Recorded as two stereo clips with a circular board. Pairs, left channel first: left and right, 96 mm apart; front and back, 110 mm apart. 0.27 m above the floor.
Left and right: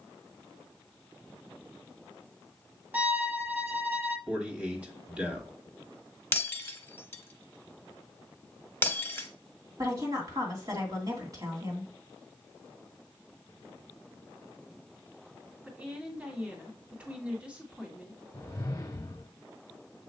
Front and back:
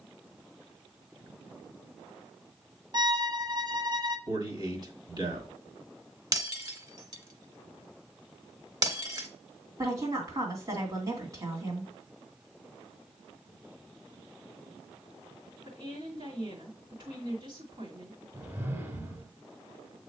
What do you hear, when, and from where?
2.9 s a violin: 150° right, 0.7 m
4.3 s a man speaking: 160° right, 1.6 m
6.3 s breaking glass: 140° left, 0.9 m
9.8 s a woman speaking: 130° right, 2.5 m
15.6 s a woman speaking: 165° right, 2 m
18.3 s a whoosh: 125° left, 0.9 m